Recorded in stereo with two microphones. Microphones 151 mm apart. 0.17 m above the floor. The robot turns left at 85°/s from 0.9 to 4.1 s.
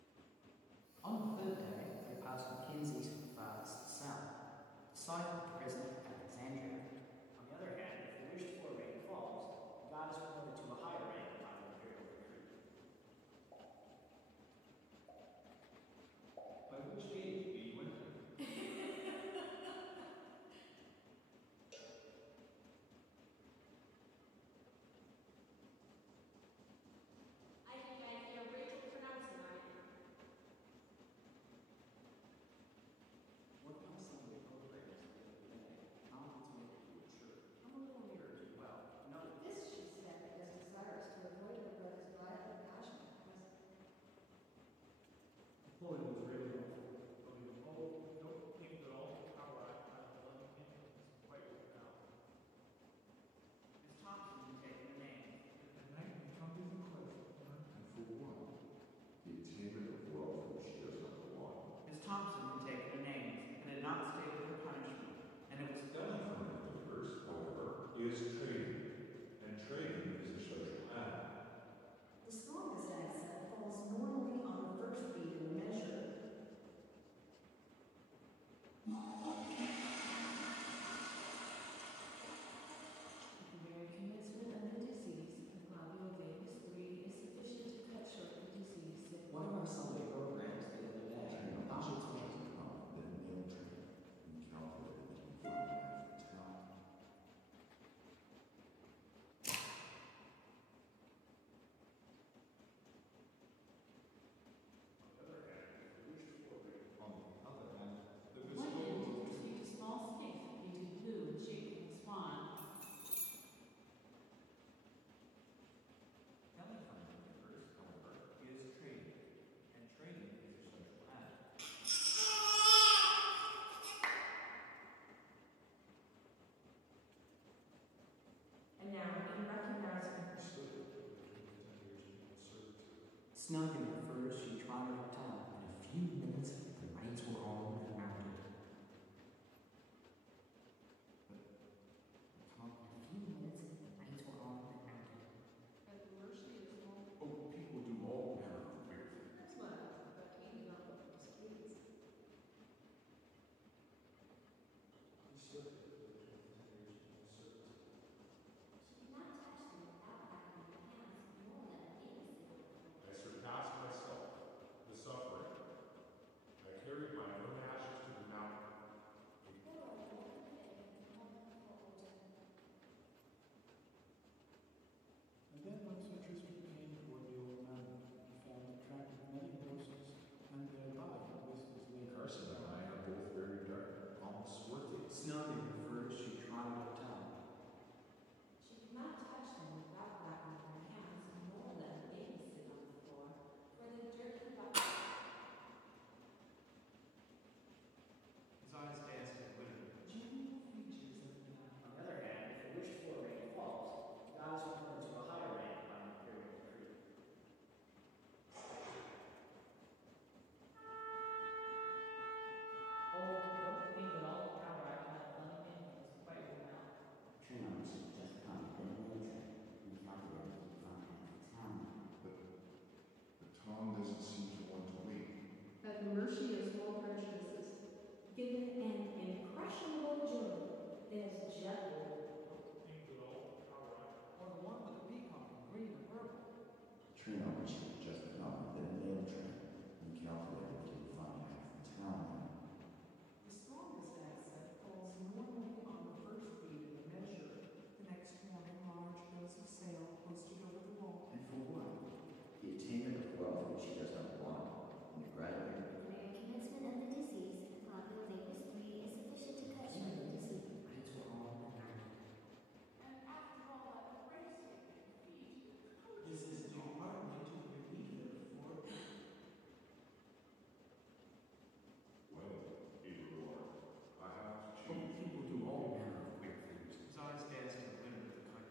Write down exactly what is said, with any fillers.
On the third day, they passed Mackenzie's farthest south, sighted the present Alexandria. On the other hand, if they wished for a rain falls, the god is promoted to a higher rank by the imperial decree. By which age do you enter? Floyd was really helpful. But we were all, don't think that all the power I have of loving him is quite worked out. Miss Thompson, you take the name. At night, the trump is enclosed. And for what? The attainment of wealth which she does not belong. Miss Thompson, you take the names, and did not stay with her punishment. And it was done from the universe, however, is trading. And trading is a social act. The strongest asset falls normally on the first beat of the measure. At the very commencement of the disease, the globule vagus three is sufficient to cut short the disease. One of our Sunday programs the other day, Natasha told me to come that meal train and calculated that we find half the town. Snug in her furs, she trotted uptown. In a few minutes, the reins were on and mounted. But, in a few minutes, the reins were on and mounted. At the mercy of small. Oh, people do all manner of weird things. That's what, but eating up on the streets. She did not touch them without having the hands more than a penis. I surpassed myself, the suffering. I carried my own ashes to the mountain. And then when Sir Tristram came toward the old mountain, he found a track of many horses, and thereby this was laid. Carson and I are both very dark, almost swarthy. Snug in her furs, she trotted uptown. She could not touch them without wrapping her hands more than a baby sit on the floor, for the dirty bucket. His eyes danced at women. General features of the night. On the other hand, if the wished for rain falls, God is promoted to a higher rank by an imperial decree. Oh, don't think that all the power I have of loving him is quite worn out. Trimmers just come then later, and calculated to find half the town. But, but Tom doesn't seem to want to leave. At the mercy of small prejudices, given an impressionable joy, is gentle. Think that all the power I or the one with the peacock in green and purple. Trimmers just come then mail train, and calculated to find half the town. The strongest asset falls normally on the first beat of the measure. The next morning, large bills of sale posted over the wall. And for what? The attainment of wealth which she does not want, and the graduate. The very commencement of the disease, the globule vagus three is sufficient to cut short the disease. Reins were on and out. And after all that bracing and feet, this is due partly to the relief, therefore. Well, I have to choose. Oh, people do all manner of queer things. His eyes danced in the wind with the kite.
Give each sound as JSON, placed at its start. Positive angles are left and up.
{"t": 1.0, "sound": "a man speaking", "side_deg": 30, "distance_m": 1.1}
{"t": 7.4, "sound": "a man speaking", "side_deg": 5, "distance_m": 1.5}
{"t": 13.5, "sound": "a pop", "side_deg": 10, "distance_m": 1.3}
{"t": 16.7, "sound": "a man speaking", "side_deg": 5, "distance_m": 1.9}
{"t": 18.4, "sound": "a giggle", "side_deg": -70, "distance_m": 1.7}
{"t": 21.7, "sound": "a cowbell", "side_deg": -5, "distance_m": 1.0}
{"t": 27.6, "sound": "a woman speaking", "side_deg": -25, "distance_m": 1.9}
{"t": 33.6, "sound": "a woman speaking", "side_deg": 25, "distance_m": 1.4}
{"t": 37.6, "sound": "a woman speaking", "side_deg": -15, "distance_m": 1.2}
{"t": 39.4, "sound": "a woman speaking", "side_deg": -45, "distance_m": 1.8}
{"t": 45.7, "sound": "a man speaking", "side_deg": -25, "distance_m": 1.7}
{"t": 47.6, "sound": "a man speaking", "side_deg": -20, "distance_m": 1.3}
{"t": 53.8, "sound": "a woman speaking", "side_deg": 10, "distance_m": 1.5}
{"t": 55.8, "sound": "a man speaking", "side_deg": -20, "distance_m": 1.6}
{"t": 57.7, "sound": "a man speaking", "side_deg": -20, "distance_m": 1.2}
{"t": 61.9, "sound": "a woman speaking", "side_deg": -15, "distance_m": 1.1}
{"t": 65.9, "sound": "a man speaking", "side_deg": -40, "distance_m": 2.0}
{"t": 72.2, "sound": "a woman speaking", "side_deg": 5, "distance_m": 1.9}
{"t": 78.8, "sound": "a toilet flushing", "side_deg": 55, "distance_m": 1.2}
{"t": 83.4, "sound": "a woman speaking", "side_deg": -20, "distance_m": 1.6}
{"t": 89.3, "sound": "a woman speaking", "side_deg": -35, "distance_m": 2.0}
{"t": 91.2, "sound": "a man speaking", "side_deg": -40, "distance_m": 1.2}
{"t": 95.4, "sound": "a guitar", "side_deg": 25, "distance_m": 1.8}
{"t": 99.4, "sound": "a crack", "side_deg": 80, "distance_m": 0.6}
{"t": 105.0, "sound": "a man speaking", "side_deg": -25, "distance_m": 2.0}
{"t": 107.0, "sound": "a man speaking", "side_deg": -20, "distance_m": 1.1}
{"t": 108.4, "sound": "a woman speaking", "side_deg": 20, "distance_m": 1.3}
{"t": 112.6, "sound": "keys jangling", "side_deg": -5, "distance_m": 1.0}
{"t": 116.6, "sound": "a man speaking", "side_deg": 15, "distance_m": 1.0}
{"t": 121.6, "sound": "a baby crying", "side_deg": -50, "distance_m": 0.8}
{"t": 124.0, "sound": "a clap", "side_deg": 5, "distance_m": 0.9}
{"t": 128.8, "sound": "a woman speaking", "side_deg": 25, "distance_m": 1.7}
{"t": 130.3, "sound": "a man speaking", "side_deg": -20, "distance_m": 1.4}
{"t": 133.3, "sound": "a man speaking", "side_deg": -15, "distance_m": 1.0}
{"t": 135.5, "sound": "a man speaking", "side_deg": -20, "distance_m": 1.1}
{"t": 141.3, "sound": "a man speaking", "side_deg": 15, "distance_m": 1.1}
{"t": 142.8, "sound": "a man speaking", "side_deg": -10, "distance_m": 1.0}
{"t": 145.9, "sound": "a woman speaking", "side_deg": 0, "distance_m": 1.0}
{"t": 147.2, "sound": "a man speaking", "side_deg": 5, "distance_m": 1.2}
{"t": 149.3, "sound": "a woman speaking", "side_deg": -35, "distance_m": 1.4}
{"t": 155.3, "sound": "a man speaking", "side_deg": -25, "distance_m": 1.9}
{"t": 158.8, "sound": "a woman speaking", "side_deg": -35, "distance_m": 1.9}
{"t": 163.0, "sound": "a man speaking", "side_deg": 35, "distance_m": 1.6}
{"t": 169.6, "sound": "a woman speaking", "side_deg": -45, "distance_m": 1.7}
{"t": 175.5, "sound": "a man speaking", "side_deg": 0, "distance_m": 1.2}
{"t": 182.1, "sound": "a man speaking", "side_deg": -30, "distance_m": 1.4}
{"t": 185.1, "sound": "a man speaking", "side_deg": -5, "distance_m": 1.8}
{"t": 188.6, "sound": "a woman speaking", "side_deg": 35, "distance_m": 1.6}
{"t": 194.7, "sound": "a rattle", "side_deg": -45, "distance_m": 0.5}
{"t": 198.6, "sound": "a man speaking", "side_deg": -15, "distance_m": 1.2}
{"t": 200.0, "sound": "a woman speaking", "side_deg": -50, "distance_m": 1.5}
{"t": 201.8, "sound": "a man speaking", "side_deg": -25, "distance_m": 2.0}
{"t": 208.5, "sound": "tearing paper", "side_deg": -25, "distance_m": 1.5}
{"t": 210.7, "sound": "a trumpet", "side_deg": 10, "distance_m": 1.9}
{"t": 213.1, "sound": "a man speaking", "side_deg": -15, "distance_m": 1.5}
{"t": 217.3, "sound": "a man speaking", "side_deg": -20, "distance_m": 1.5}
{"t": 222.2, "sound": "a man speaking", "side_deg": -30, "distance_m": 1.8}
{"t": 225.8, "sound": "a woman speaking", "side_deg": 20, "distance_m": 2.0}
{"t": 228.3, "sound": "a woman speaking", "side_deg": -10, "distance_m": 1.5}
{"t": 231.8, "sound": "a man speaking", "side_deg": 40, "distance_m": 1.6}
{"t": 234.4, "sound": "a man speaking", "side_deg": 5, "distance_m": 1.1}
{"t": 237.1, "sound": "a man speaking", "side_deg": -50, "distance_m": 2.0}
{"t": 243.4, "sound": "a woman speaking", "side_deg": 10, "distance_m": 1.4}
{"t": 248.0, "sound": "a woman speaking", "side_deg": -20, "distance_m": 1.1}
{"t": 251.3, "sound": "a man speaking", "side_deg": 10, "distance_m": 1.3}
{"t": 255.9, "sound": "a woman speaking", "side_deg": -15, "distance_m": 1.2}
{"t": 259.6, "sound": "a man speaking", "side_deg": -10, "distance_m": 2.0}
{"t": 263.0, "sound": "a woman speaking", "side_deg": 20, "distance_m": 1.6}
{"t": 266.2, "sound": "a woman speaking", "side_deg": -35, "distance_m": 1.9}
{"t": 268.8, "sound": "a gasp", "side_deg": 15, "distance_m": 1.4}
{"t": 272.3, "sound": "a man speaking", "side_deg": 10, "distance_m": 2.0}
{"t": 274.9, "sound": "a man speaking", "side_deg": -10, "distance_m": 1.0}
{"t": 277.1, "sound": "a man speaking", "side_deg": -10, "distance_m": 1.0}